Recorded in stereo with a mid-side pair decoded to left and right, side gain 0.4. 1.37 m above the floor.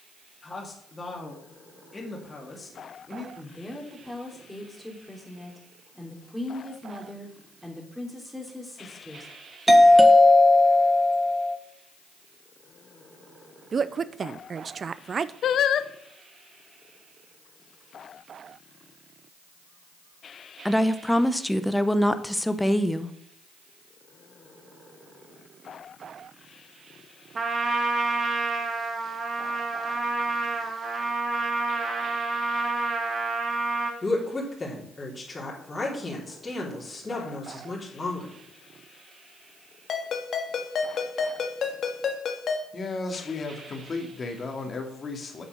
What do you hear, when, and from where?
0.4 s a man speaking: 25° left, 2.5 m
3.4 s a woman speaking: straight ahead, 3.5 m
9.7 s a doorbell: 10° right, 1.5 m
13.7 s a woman speaking: 45° right, 0.5 m
15.4 s singing: 70° left, 0.6 m
20.6 s a woman speaking: 5° left, 1.0 m
27.4 s a trumpet: 40° right, 1.9 m
34.0 s a woman speaking: 25° left, 4 m
39.9 s a ringtone: 60° left, 1.7 m
42.7 s a man speaking: 45° left, 2.5 m